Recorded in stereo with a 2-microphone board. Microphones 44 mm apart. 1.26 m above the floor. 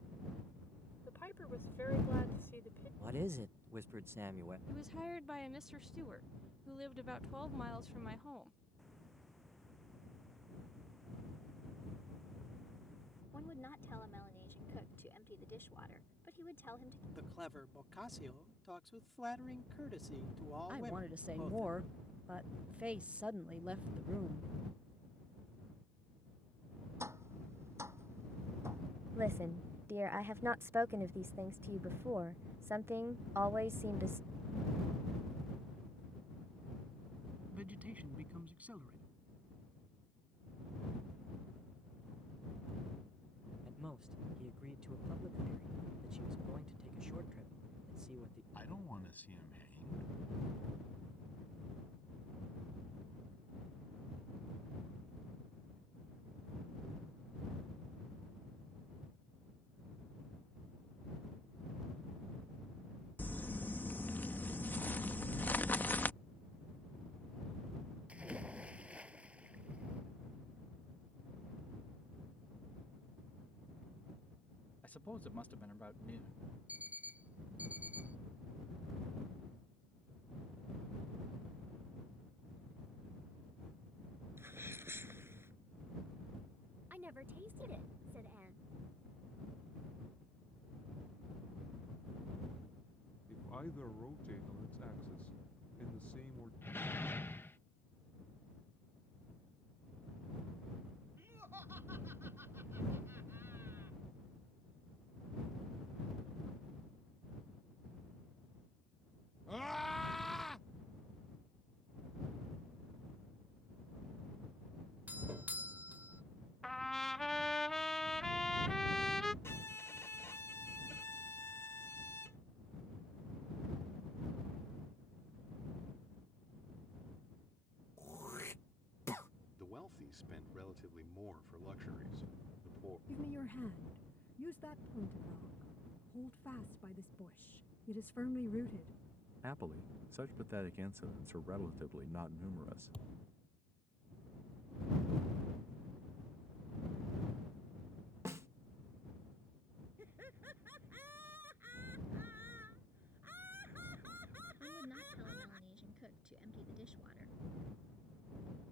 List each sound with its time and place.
1.1 s a woman speaking: 55° left (ahead or behind)
3.0 s a man speaking: 60° right (ahead or behind)
4.7 s a woman speaking: 10° right (ahead or behind)
8.8 s a hiss: 5° left (ahead or behind)
13.3 s a woman speaking: 55° left (ahead or behind)
17.1 s a man speaking: centre (ahead or behind)
20.7 s a woman speaking: 25° right (ahead or behind)
27.0 s tapping: 80° right
29.1 s a woman speaking: 60° right (ahead or behind)
37.5 s a man speaking: 30° right (ahead or behind)
43.6 s a man speaking: 15° right (ahead or behind)
48.5 s a man speaking: 40° left (ahead or behind)
63.2 s crumpling: 40° left (ahead or behind)
68.1 s a splash: 30° right (ahead or behind)
74.8 s a man speaking: 35° left (ahead or behind)
76.7 s an alarm clock: 35° right (ahead or behind)
84.4 s a sneeze: 60° right (ahead or behind)
86.9 s a woman speaking: 45° right (ahead or behind)
93.3 s a man speaking: 40° left (ahead or behind)
96.6 s a door slam: 55° left (ahead or behind)
101.2 s laughter: 70° right (ahead or behind)
109.5 s a scream: 5° left (ahead or behind)
115.1 s a doorbell: 40° right (ahead or behind)
116.6 s a trumpet: 10° left (ahead or behind)
119.4 s a violin: 65° left (ahead or behind)
128.0 s throat clearing: 70° left (ahead or behind)
129.6 s a man speaking: centre (ahead or behind)
133.1 s a woman speaking: 50° left (ahead or behind)
139.4 s a man speaking: 60° right (ahead or behind)
142.9 s a thud: 25° left (ahead or behind)
148.2 s a snare drum: 85° right
150.0 s laughter: 55° right (ahead or behind)
154.6 s a woman speaking: 15° right (ahead or behind)